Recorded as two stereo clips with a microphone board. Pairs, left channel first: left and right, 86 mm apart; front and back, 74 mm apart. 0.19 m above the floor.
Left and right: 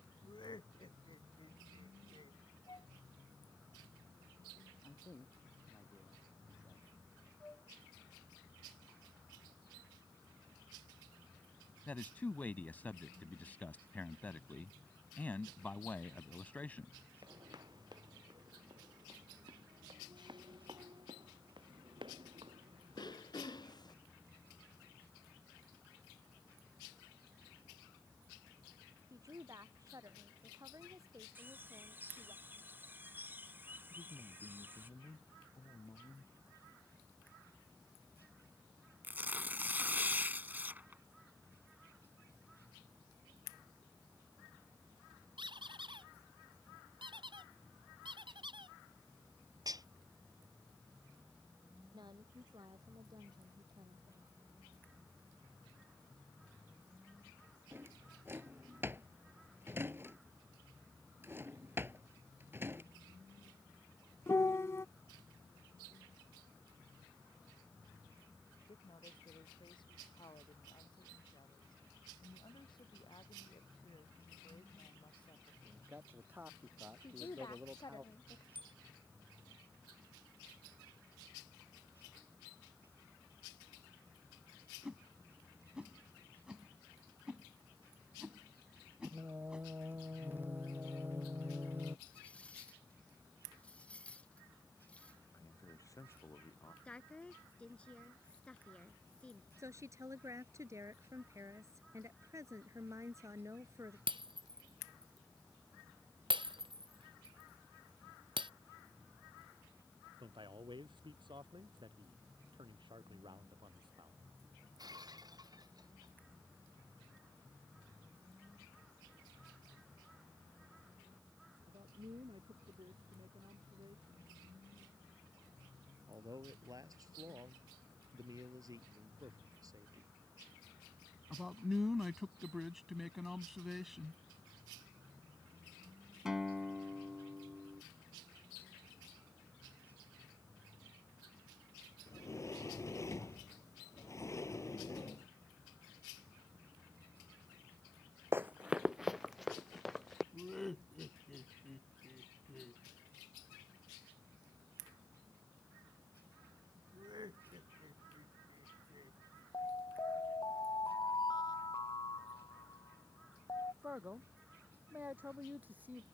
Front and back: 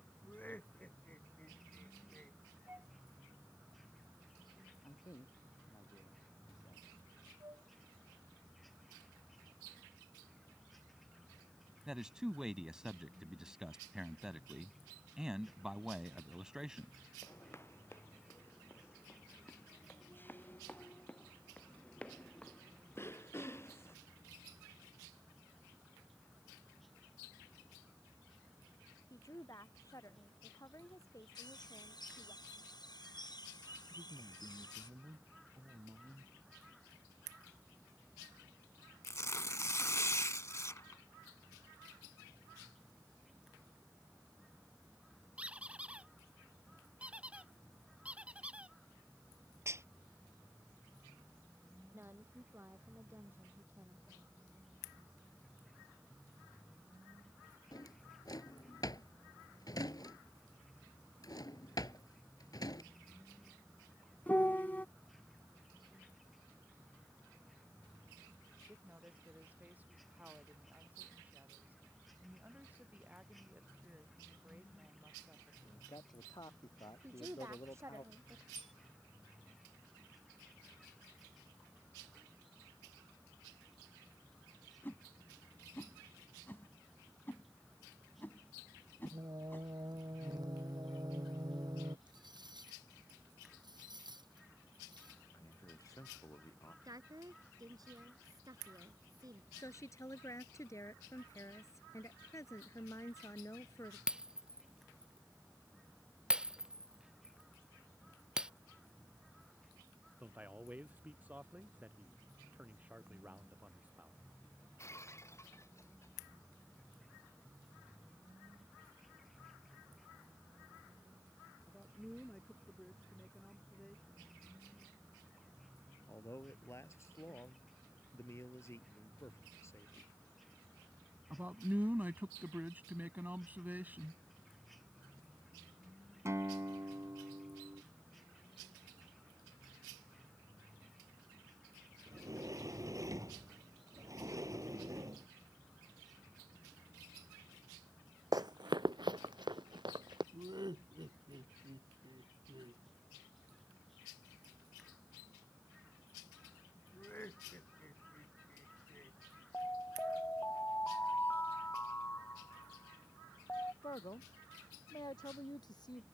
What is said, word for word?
Anjing. That is too weighty a subject to be discussed parenthetically and by way of illustration. He drew back, shuddering, recovering his face in his hand to rest. None can fly from a dungeon he cannot go. Dick noticed that his face was pallid in the uncertain shadows, and he understood the agony of spirit that the brave man must suffer. When he got to the top, he thought he, he would build a little tower. Darker, dingier, stuffier, scenic. So she telegraphed to Derek from Paris, and at present her mind saw no further. Don't I always speak softly? Said he, turning sharply round upon his spouse. About noon, I took the bridge to make an observation. Although it lasts long, the meal is eaten in perfect safety. About noon, I took the bridge to make an observation. Fargo, may I trouble you to see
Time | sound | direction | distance
0.2 | laughter | 65° left | ?
2.7 | a flute | 120° left | ?
4.8 | a man speaking | 40° left | ?
7.4 | a flute | 155° left | ?
11.9 | a man speaking | 115° left | ?
17.2 | footsteps | 55° right | ?
22.9 | throat clearing | 55° left | ?
29.1 | a woman speaking | 40° right | ?
31.4 | a bird | 20° right | ?
33.9 | a man speaking | 135° left | ?
39.0 | tearing paper | 30° right | ?
45.4 | a squeak | 105° right | ?
49.6 | dishes clattering | 130° right | ?
51.9 | a woman speaking | 120° right | ?
57.7 | a drawer | 30° right | ?
64.3 | a piano | 55° left | ?
68.7 | a woman speaking | 115° left | ?
75.6 | a man speaking | 20° right | ?
77.0 | a woman speaking | 130° left | ?
78.5 | a bicycle bell | 90° right | ?
84.8 | a whoosh | 20° right | ?
89.0 | singing | 155° right | ?
92.1 | cutlery clinking | 165° left | ?
95.3 | a man speaking | 40° left | ?
96.8 | a woman speaking | 165° left | ?
99.6 | a woman speaking | 40° right | ?
104.1 | breaking glass | 100° right | ?
110.2 | a man speaking | 110° right | ?
114.8 | breaking glass | 50° right | ?
121.7 | a man speaking | 85° right | ?
126.1 | a man speaking | 50° right | ?
131.3 | a man speaking | 170° right | ?
136.2 | a guitar | 170° right | ?
142.1 | a sliding door | 140° left | ?
148.3 | running footsteps | 150° right | ?
150.3 | laughter | 175° left | ?
156.9 | laughter | 60° right | ?
159.5 | an alarm | 60° left | ?
163.8 | a man speaking | 20° right | ?